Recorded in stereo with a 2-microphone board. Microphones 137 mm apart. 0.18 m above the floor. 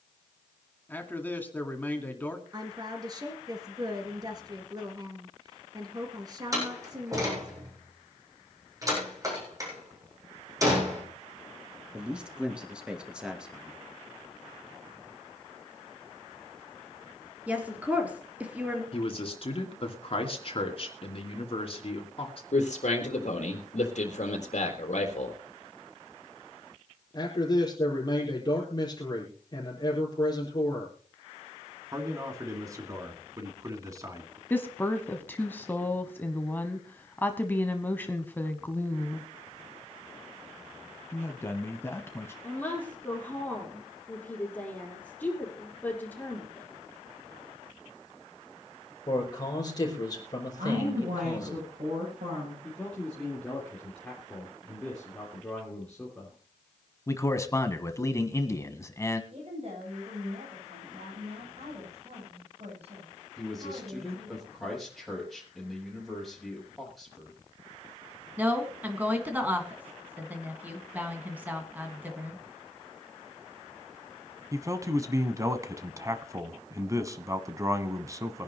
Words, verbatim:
After this, there remained a dark... I'm proud to shake this good, industrious little hand, and hope I shall not soon alter. The least glimpse of his face would satisfy me. Yes, of course. If you were... He was a student of Christ Church in the University of Oxford. Ruth sprang to the pony, lifted from its back a rifle. After this, there remained a dark mystery and an ever-present horror. Hargan offered him a cigar, but he put it aside. This birth of two souls in the one ought to be an emotion for the gloom. You have done me that much. I must go home, repeated Diana, stupidly but determined. For a cause differs from a thing. I am going to the poor farm. He felt he was being delicate and tactful in this about the drawing room sofa. We corresponded with leading Indians and... Even though he would never come down outside of his home for the church. He was a student of Christ Church in the University of Oxford. No, I'm going to the office, said the nephew, bowing himself out of the room. He felt he was being delicate and tactful in this about the drawing room sofa.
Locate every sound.
0.9 s a man speaking: 15° left (ahead or behind), 2 m
2.5 s a woman speaking: 30° right (ahead or behind), 2.5 m
6.5 s a door slam: 25° right (ahead or behind), 7 m
11.9 s a man speaking: 5° right (ahead or behind), 2.5 m
17.5 s a woman speaking: 10° right (ahead or behind), 3.5 m
18.9 s a man speaking: 45° left (ahead or behind), 2.5 m
22.5 s a man speaking: 65° left (ahead or behind), 3.5 m
27.1 s a man speaking: 35° left (ahead or behind), 4.5 m
31.9 s a man speaking: 25° right (ahead or behind), 2 m
34.5 s a woman speaking: 15° left (ahead or behind), 1.0 m
41.1 s a man speaking: 20° left (ahead or behind), 1.0 m
42.4 s a woman speaking: 15° left (ahead or behind), 5 m
49.1 s a man speaking: 30° left (ahead or behind), 5 m
50.6 s a woman speaking: 80° right, 9 m
52.6 s a man speaking: 10° left (ahead or behind), 3.5 m
57.1 s a man speaking: 25° left (ahead or behind), 1.3 m
59.3 s a woman speaking: 55° right (ahead or behind), 9 m
63.4 s a man speaking: centre (ahead or behind), 6 m
68.4 s a woman speaking: 15° right (ahead or behind), 1.8 m
74.5 s a man speaking: 25° right (ahead or behind), 1.1 m